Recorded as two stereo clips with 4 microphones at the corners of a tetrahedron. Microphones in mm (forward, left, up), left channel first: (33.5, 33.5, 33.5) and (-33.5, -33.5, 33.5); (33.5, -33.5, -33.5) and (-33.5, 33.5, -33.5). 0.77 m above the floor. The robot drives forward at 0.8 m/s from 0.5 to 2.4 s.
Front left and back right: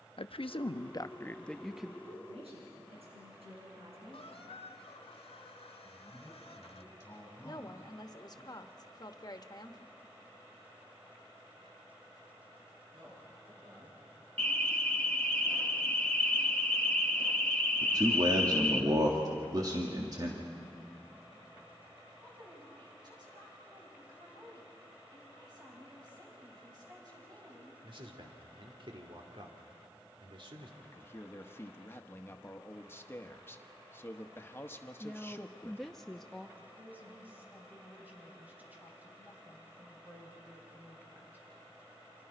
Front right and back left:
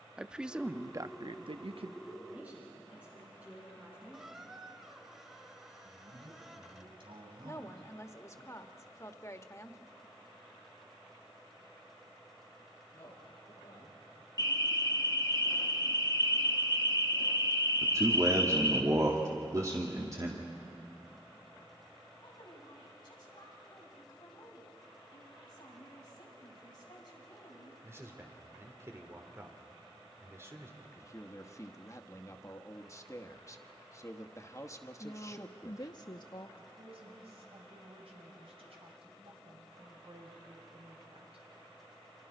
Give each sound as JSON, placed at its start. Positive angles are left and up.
{"t": 0.2, "sound": "a man speaking", "azimuth_deg": 55, "distance_m": 0.8}
{"t": 2.0, "sound": "a woman speaking", "azimuth_deg": -150, "distance_m": 7.5}
{"t": 4.1, "sound": "a squeak", "azimuth_deg": 50, "distance_m": 1.3}
{"t": 5.8, "sound": "a man speaking", "azimuth_deg": 105, "distance_m": 7.0}
{"t": 7.4, "sound": "a woman speaking", "azimuth_deg": 5, "distance_m": 1.3}
{"t": 12.9, "sound": "a man speaking", "azimuth_deg": -100, "distance_m": 8.5}
{"t": 14.4, "sound": "an alarm", "azimuth_deg": -30, "distance_m": 1.5}
{"t": 17.8, "sound": "a man speaking", "azimuth_deg": -175, "distance_m": 2.0}
{"t": 22.2, "sound": "a woman speaking", "azimuth_deg": -90, "distance_m": 6.0}
{"t": 27.8, "sound": "a man speaking", "azimuth_deg": -165, "distance_m": 2.5}
{"t": 30.8, "sound": "a man speaking", "azimuth_deg": -10, "distance_m": 1.2}
{"t": 35.0, "sound": "a woman speaking", "azimuth_deg": -40, "distance_m": 0.8}
{"t": 36.6, "sound": "a woman speaking", "azimuth_deg": 150, "distance_m": 5.0}